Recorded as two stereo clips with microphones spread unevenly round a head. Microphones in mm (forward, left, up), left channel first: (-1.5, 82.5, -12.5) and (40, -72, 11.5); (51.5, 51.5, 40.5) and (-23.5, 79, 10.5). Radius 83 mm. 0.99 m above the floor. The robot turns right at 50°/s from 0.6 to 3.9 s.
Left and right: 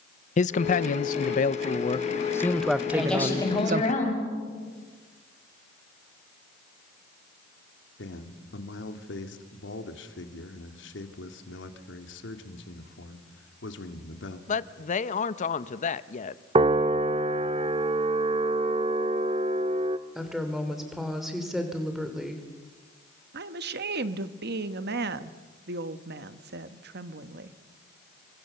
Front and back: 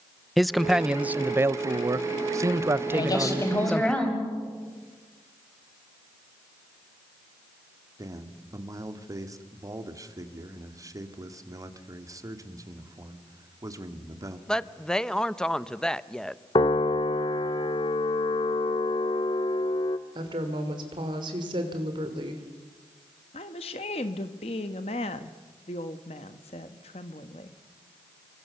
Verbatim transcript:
His companions in the baleful war seem to have I taken guess you on can hold your some. own. Dan, a mild-faced, baldish figure in a shapeless military surgeon's uniform, was ringing the bell. But they aren't on to that yet. After a moment's pause, he said deliberately, "I'm ashamed of being a man," the old man said tremblingly.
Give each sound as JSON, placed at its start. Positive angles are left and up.
{"t": 0.4, "sound": "a man speaking", "azimuth_deg": 85, "distance_m": 0.6}
{"t": 2.9, "sound": "a woman speaking", "azimuth_deg": 10, "distance_m": 6.5}
{"t": 8.0, "sound": "a man speaking", "azimuth_deg": 115, "distance_m": 2.5}
{"t": 14.5, "sound": "a woman speaking", "azimuth_deg": 70, "distance_m": 0.9}
{"t": 16.6, "sound": "a piano", "azimuth_deg": -25, "distance_m": 1.0}
{"t": 20.1, "sound": "a woman speaking", "azimuth_deg": -165, "distance_m": 3.0}
{"t": 23.3, "sound": "a woman speaking", "azimuth_deg": -50, "distance_m": 1.4}